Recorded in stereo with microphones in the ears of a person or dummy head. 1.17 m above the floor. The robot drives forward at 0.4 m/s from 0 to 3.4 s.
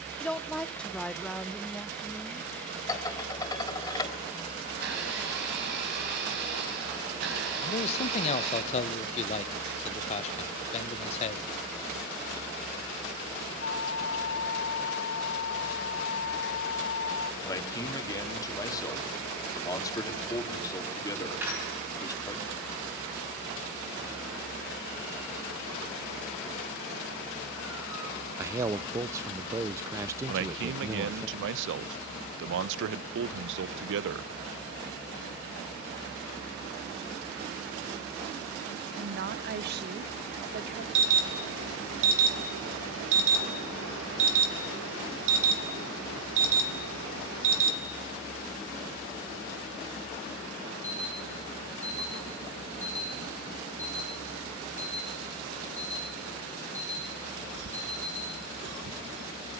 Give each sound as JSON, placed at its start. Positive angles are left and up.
{"t": 0.2, "sound": "a woman speaking", "side_deg": 10, "distance_m": 0.6}
{"t": 2.9, "sound": "dishes clattering", "side_deg": 20, "distance_m": 4.0}
{"t": 4.7, "sound": "a blender", "side_deg": -70, "distance_m": 8.5}
{"t": 7.6, "sound": "a man speaking", "side_deg": 40, "distance_m": 0.6}
{"t": 13.6, "sound": "a flute", "side_deg": 65, "distance_m": 1.2}
{"t": 17.4, "sound": "a man speaking", "side_deg": 20, "distance_m": 3.0}
{"t": 21.4, "sound": "a squeak", "side_deg": -10, "distance_m": 6.5}
{"t": 28.4, "sound": "a man speaking", "side_deg": -15, "distance_m": 0.5}
{"t": 30.3, "sound": "a man speaking", "side_deg": -75, "distance_m": 0.6}
{"t": 39.0, "sound": "a woman speaking", "side_deg": -45, "distance_m": 0.7}
{"t": 41.0, "sound": "an alarm", "side_deg": -80, "distance_m": 2.5}
{"t": 50.8, "sound": "an alarm", "side_deg": 35, "distance_m": 4.5}
{"t": 57.5, "sound": "a cough", "side_deg": -75, "distance_m": 1.8}